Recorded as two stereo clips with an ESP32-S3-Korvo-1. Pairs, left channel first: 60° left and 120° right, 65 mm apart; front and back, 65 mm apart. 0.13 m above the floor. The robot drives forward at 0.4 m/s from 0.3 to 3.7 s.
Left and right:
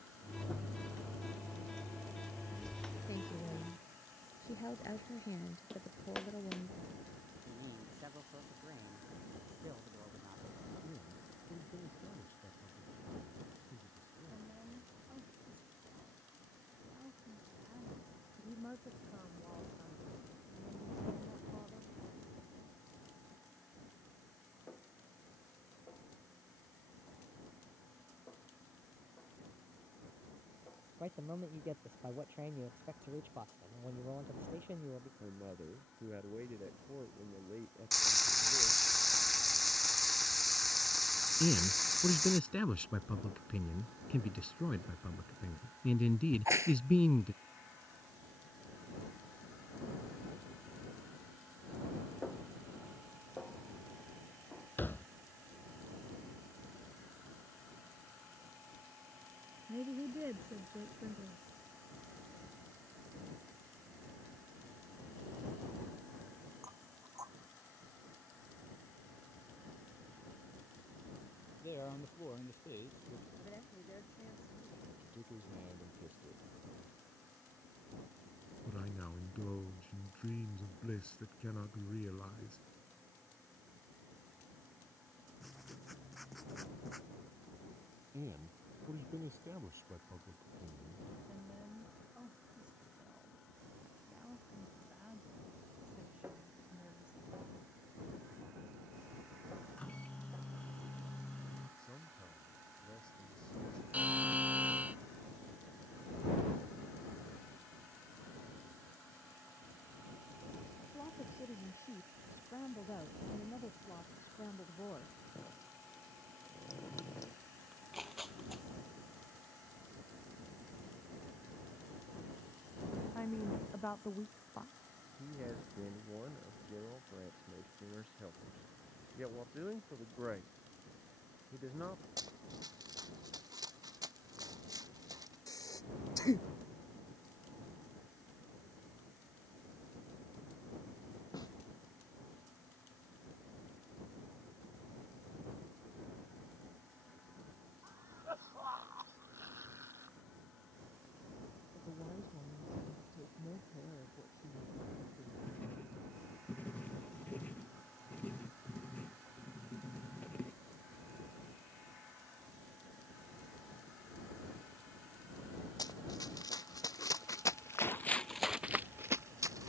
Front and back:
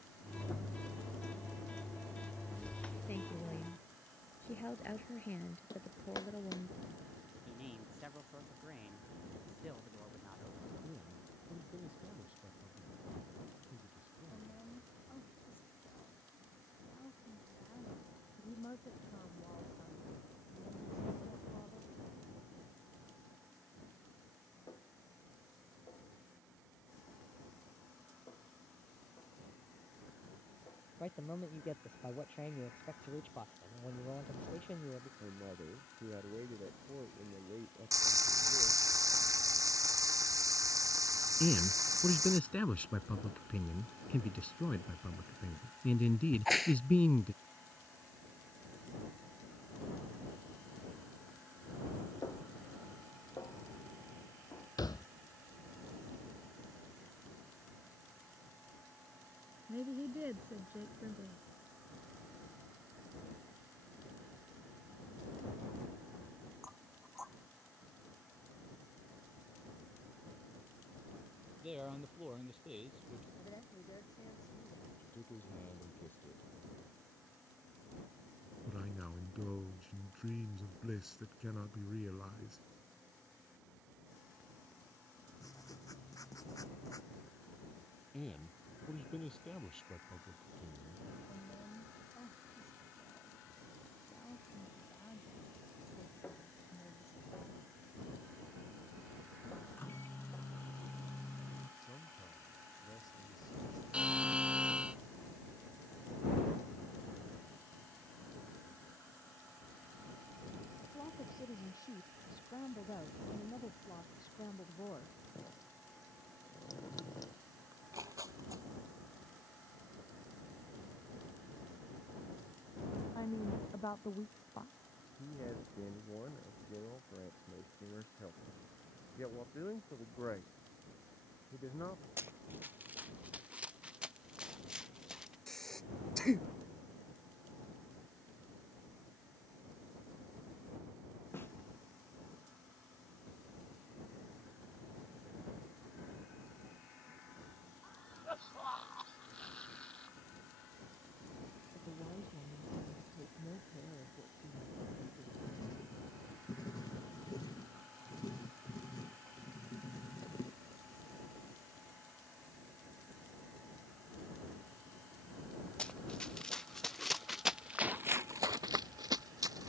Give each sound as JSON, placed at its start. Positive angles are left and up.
{"t": 3.1, "sound": "a woman speaking", "azimuth_deg": 55}
{"t": 5.7, "sound": "hammering", "azimuth_deg": -20}
{"t": 7.5, "sound": "a man speaking", "azimuth_deg": -100}
{"t": 10.8, "sound": "a man speaking", "azimuth_deg": 115}
{"t": 14.3, "sound": "a woman speaking", "azimuth_deg": -60}
{"t": 18.4, "sound": "a woman speaking", "azimuth_deg": -30}
{"t": 24.7, "sound": "a snare drum", "azimuth_deg": -5}
{"t": 31.0, "sound": "a man speaking", "azimuth_deg": -65}
{"t": 35.2, "sound": "a man speaking", "azimuth_deg": -175}
{"t": 37.9, "sound": "frying", "azimuth_deg": 150}
{"t": 41.4, "sound": "a man speaking", "azimuth_deg": 20}
{"t": 46.3, "sound": "a crack", "azimuth_deg": -90}
{"t": 52.2, "sound": "a snare drum", "azimuth_deg": -20}
{"t": 54.8, "sound": "a thud", "azimuth_deg": 0}
{"t": 59.7, "sound": "a woman speaking", "azimuth_deg": -140}
{"t": 66.6, "sound": "knocking", "azimuth_deg": -95}
{"t": 71.6, "sound": "a man speaking", "azimuth_deg": 100}
{"t": 73.4, "sound": "a woman speaking", "azimuth_deg": 15}
{"t": 75.0, "sound": "a man speaking", "azimuth_deg": -60}
{"t": 78.7, "sound": "a man speaking", "azimuth_deg": 105}
{"t": 85.4, "sound": "writing", "azimuth_deg": -30}
{"t": 88.1, "sound": "a man speaking", "azimuth_deg": -80}
{"t": 91.3, "sound": "a woman speaking", "azimuth_deg": -45}
{"t": 96.2, "sound": "a snare drum", "azimuth_deg": -65}
{"t": 99.8, "sound": "a microwave", "azimuth_deg": 10}
{"t": 101.8, "sound": "a man speaking", "azimuth_deg": -15}
{"t": 103.9, "sound": "a buzzer", "azimuth_deg": -135}
{"t": 110.8, "sound": "a woman speaking", "azimuth_deg": 15}
{"t": 115.3, "sound": "dripping", "azimuth_deg": 25}
{"t": 117.7, "sound": "tearing paper", "azimuth_deg": 155}
{"t": 123.2, "sound": "a woman speaking", "azimuth_deg": 0}
{"t": 125.2, "sound": "a man speaking", "azimuth_deg": -45}
{"t": 132.2, "sound": "running footsteps", "azimuth_deg": -130}
{"t": 135.5, "sound": "breathing", "azimuth_deg": 85}
{"t": 141.3, "sound": "a snare drum", "azimuth_deg": 55}
{"t": 147.8, "sound": "a cough", "azimuth_deg": -75}
{"t": 151.7, "sound": "a woman speaking", "azimuth_deg": 25}
{"t": 155.5, "sound": "writing", "azimuth_deg": -5}
{"t": 165.8, "sound": "running footsteps", "azimuth_deg": 75}